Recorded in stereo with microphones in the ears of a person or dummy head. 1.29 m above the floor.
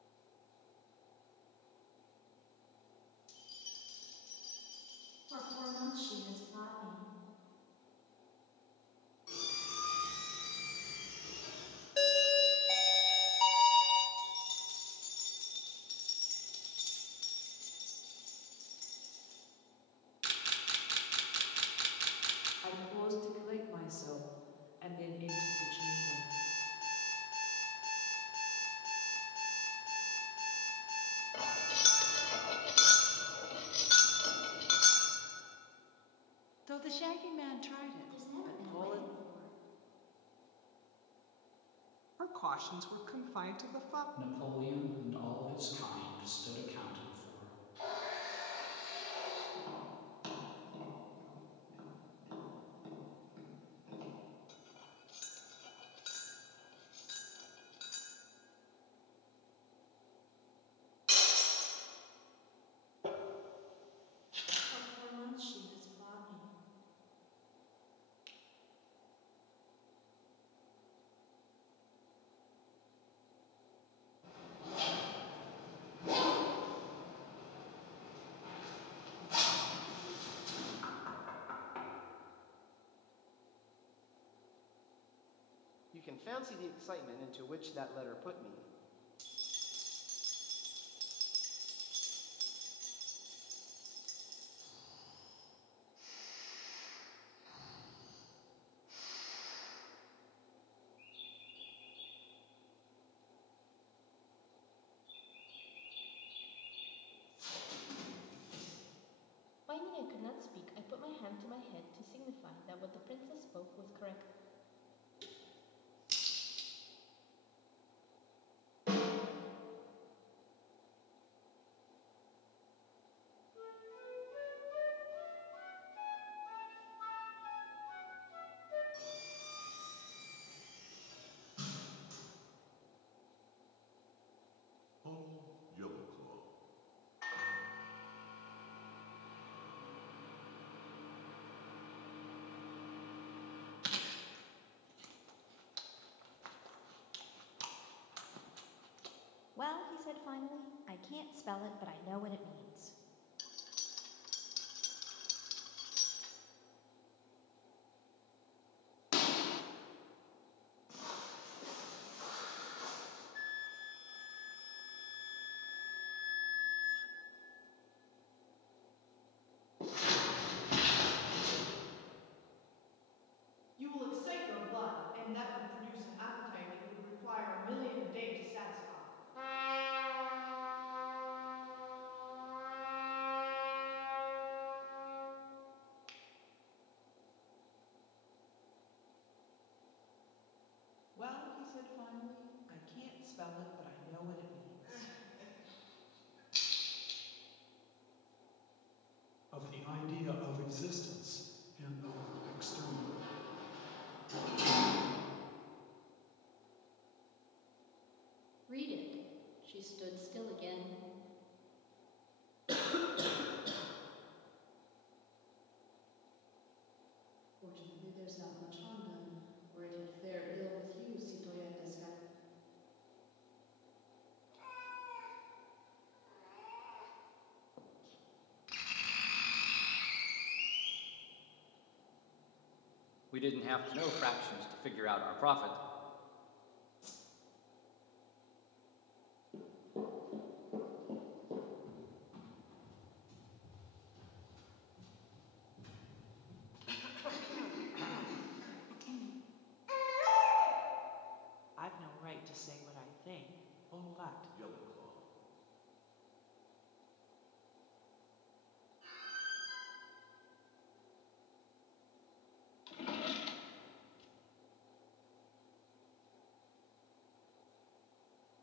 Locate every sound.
3.3 s keys jangling: 50° left (ahead or behind), 1.9 m; by 6.3 s 10° left (ahead or behind), 4 m
5.3 s a woman speaking: 50° right (ahead or behind), 3 m
9.3 s a squeak: 35° left (ahead or behind), 2 m
12.0 s a doorbell: 5° left (ahead or behind), 0.7 m
14.2 s keys jangling: 15° left (ahead or behind), 0.9 m
20.2 s a camera shutter: 50° right (ahead or behind), 0.6 m
22.6 s a woman speaking: 50° left (ahead or behind), 1.7 m
25.3 s an alarm clock: 30° left (ahead or behind), 2 m
31.3 s cutlery clinking: 40° left (ahead or behind), 0.9 m
36.7 s a woman speaking: 55° left (ahead or behind), 0.8 m
38.0 s a woman speaking: 65° right (ahead or behind), 1.5 m
42.2 s a woman speaking: 70° right (ahead or behind), 0.5 m
44.1 s a man speaking: 45° left (ahead or behind), 3 m
47.8 s a running tap: 25° right (ahead or behind), 2.5 m
49.5 s tapping: 70° right (ahead or behind), 1.8 m
54.5 s cutlery clinking: 35° left (ahead or behind), 0.8 m
61.1 s breaking glass: 70° right (ahead or behind), 2.5 m
63.0 s crumpling: 40° right (ahead or behind), 0.8 m
64.7 s a woman speaking: 30° right (ahead or behind), 1.4 m
68.3 s a finger snap: 45° right (ahead or behind), 0.8 m
74.2 s a zipper: 15° right (ahead or behind), 2 m
80.8 s knocking: 5° right (ahead or behind), 1.8 m
85.9 s a man speaking: centre (ahead or behind), 0.5 m
89.2 s keys jangling: 70° right (ahead or behind), 1.0 m
94.6 s snoring: 40° right (ahead or behind), 3.5 m
101.0 s a bird: 5° left (ahead or behind), 2.5 m
107.1 s tape being pulled: 15° left (ahead or behind), 2 m
109.7 s a woman speaking: 30° left (ahead or behind), 0.8 m
115.2 s a crack: 40° right (ahead or behind), 1.8 m
118.9 s a snare drum: 50° right (ahead or behind), 3 m
123.5 s a flute: 10° left (ahead or behind), 1.4 m
128.9 s a squeak: 60° right (ahead or behind), 1.3 m
135.0 s a man speaking: 85° right, 0.6 m
137.2 s a microwave: 10° left (ahead or behind), 2.5 m
143.8 s chewing: 65° right (ahead or behind), 0.5 m
149.6 s a woman speaking: 10° left (ahead or behind), 0.6 m
153.4 s cutlery clinking: 45° left (ahead or behind), 0.7 m
159.1 s a pop: 55° left (ahead or behind), 0.6 m
160.9 s footsteps: 5° left (ahead or behind), 2.5 m; by 163.2 s 5° right (ahead or behind), 4 m
163.3 s a flute: 55° left (ahead or behind), 0.7 m
169.8 s scissors: 30° right (ahead or behind), 1.2 m
173.8 s a woman speaking: 40° right (ahead or behind), 3 m
179.3 s a trumpet: 5° right (ahead or behind), 1.0 m
186.1 s a finger snap: 65° right (ahead or behind), 0.7 m
191.2 s a woman speaking: 20° left (ahead or behind), 2.0 m
194.8 s crying: 5° right (ahead or behind), 3 m
196.5 s a crack: 20° right (ahead or behind), 1.5 m
199.5 s a man speaking: 10° right (ahead or behind), 1.6 m
202.0 s a sliding door: 55° right (ahead or behind), 3 m
208.7 s a woman speaking: 50° right (ahead or behind), 1.6 m
212.7 s a cough: 20° right (ahead or behind), 2 m
217.6 s a woman speaking: 55° right (ahead or behind), 3 m
224.5 s a cat meowing: centre (ahead or behind), 1.4 m
227.8 s writing: 40° left (ahead or behind), 1.0 m
233.3 s a man speaking: 50° left (ahead or behind), 0.7 m
237.0 s a whoosh: 30° left (ahead or behind), 1.1 m
239.5 s running footsteps: 20° right (ahead or behind), 2.5 m; by 241.7 s 30° right (ahead or behind), 3.5 m
241.8 s a cupboard door: 60° right (ahead or behind), 2 m
246.7 s throat clearing: 10° left (ahead or behind), 0.9 m
249.9 s a baby crying: 45° left (ahead or behind), 2.5 m
251.8 s a woman speaking: centre (ahead or behind), 0.7 m
253.9 s a man speaking: 15° right (ahead or behind), 1.1 m
259.0 s a squeak: 35° right (ahead or behind), 3 m
262.9 s a drawer: 30° left (ahead or behind), 0.6 m